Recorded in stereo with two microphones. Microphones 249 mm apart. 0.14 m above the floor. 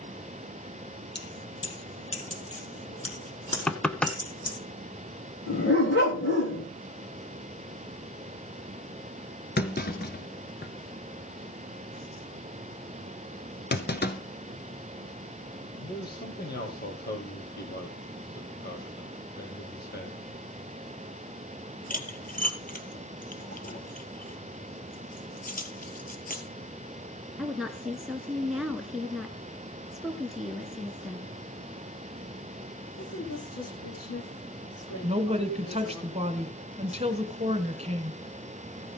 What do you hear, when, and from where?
1.1 s keys jangling: 45° left (ahead or behind), 3.5 m; by 4.6 s 80° left, 4.5 m
3.7 s knocking: 5° left (ahead or behind), 0.8 m
5.5 s a dog barking: 55° left (ahead or behind), 8 m
9.6 s a clunk: 40° left (ahead or behind), 1.1 m
15.8 s a man speaking: 40° left (ahead or behind), 4 m
21.9 s cutlery clinking: 35° left (ahead or behind), 1.6 m
27.4 s a woman speaking: centre (ahead or behind), 1.5 m
33.0 s a woman speaking: 75° left (ahead or behind), 5.5 m
35.0 s a woman speaking: 25° right (ahead or behind), 1.4 m